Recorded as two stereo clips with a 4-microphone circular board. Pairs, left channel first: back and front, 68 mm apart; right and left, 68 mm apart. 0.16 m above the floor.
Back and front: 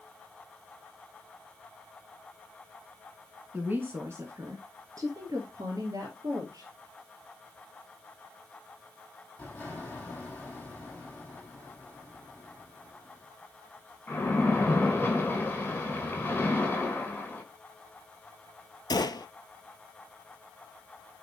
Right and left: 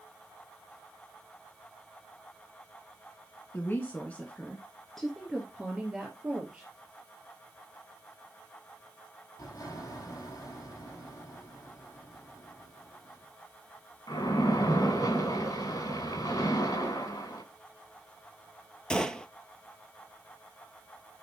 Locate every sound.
3.5 s a woman speaking: 55° right, 1.8 m; by 6.7 s 15° left, 3.5 m
9.4 s an explosion: 115° right, 7 m
14.1 s a splash: 115° right, 7 m
18.9 s a gunshot: 170° right, 0.7 m